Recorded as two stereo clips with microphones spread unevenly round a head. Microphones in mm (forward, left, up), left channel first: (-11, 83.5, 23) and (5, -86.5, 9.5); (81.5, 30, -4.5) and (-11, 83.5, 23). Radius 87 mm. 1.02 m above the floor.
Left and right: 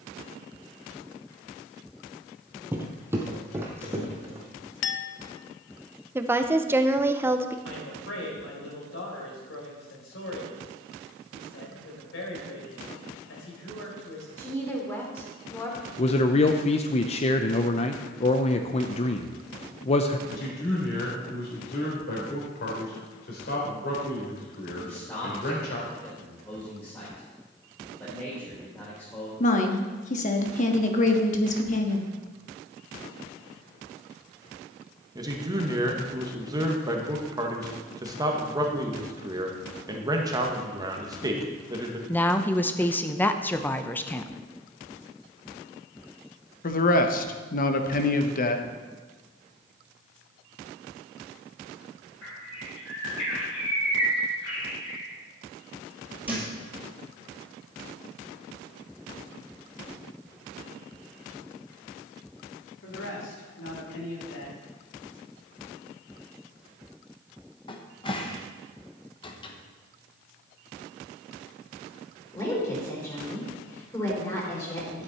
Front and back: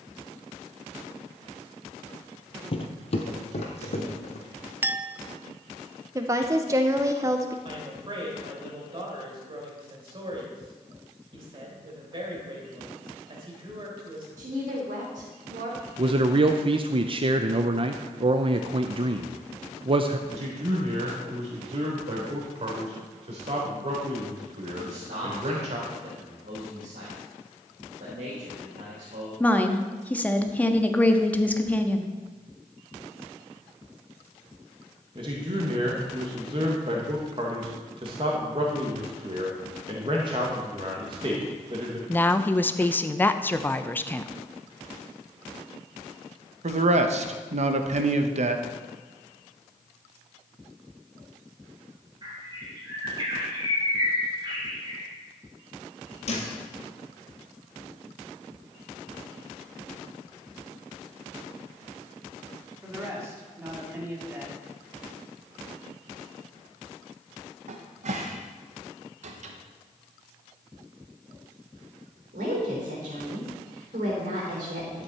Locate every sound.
2.7 s footsteps: 5° right, 1.3 m
4.8 s a clink: 75° left, 0.6 m
6.2 s a woman speaking: 140° right, 0.7 m
7.7 s a woman speaking: 110° left, 3.5 m
14.4 s a woman speaking: 175° left, 2.5 m
16.0 s a man speaking: 130° left, 0.6 m
20.3 s a man speaking: 130° left, 4 m
24.8 s a man speaking: 170° left, 4 m
29.4 s a woman speaking: 45° left, 1.3 m
35.1 s a man speaking: 150° right, 1.4 m
42.1 s a woman speaking: 15° left, 0.7 m
46.6 s a man speaking: 135° left, 1.0 m
52.2 s a bird: 105° left, 5 m
56.3 s a thud: 5° right, 3 m
62.8 s a man speaking: 80° left, 3 m
67.7 s a cupboard door: 155° left, 1.0 m
72.3 s a woman speaking: 170° left, 3.5 m